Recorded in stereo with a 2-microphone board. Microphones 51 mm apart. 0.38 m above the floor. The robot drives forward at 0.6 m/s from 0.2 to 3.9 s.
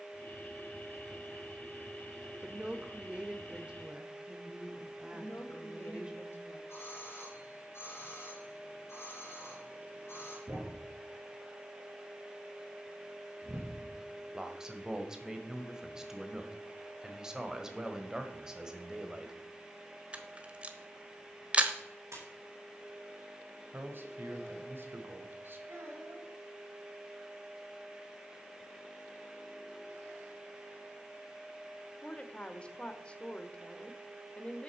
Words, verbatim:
But no creative intellect can be a fact no in relation. Locks and bolts made no difference to Anouk, and he saw as well in darkness as in daylight. Charles feared that Mister Gold Mordecai was quite the storyteller, and in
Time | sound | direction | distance
2.4 | a woman speaking | 20° right (ahead or behind) | 1.0 m
5.1 | a woman speaking | 55° left (ahead or behind) | 1.9 m
6.7 | a doorbell | 55° left (ahead or behind) | 5 m
10.5 | a thud | 60° right (ahead or behind) | 3 m
14.3 | a man speaking | 15° right (ahead or behind) | 1.5 m
20.1 | a camera shutter | 25° right (ahead or behind) | 1.1 m
22.1 | a splash | 75° right (ahead or behind) | 4 m
23.7 | a man speaking | 45° right (ahead or behind) | 1.5 m
25.7 | a child speaking | 60° right (ahead or behind) | 3 m
32.0 | a woman speaking | 20° left (ahead or behind) | 1.1 m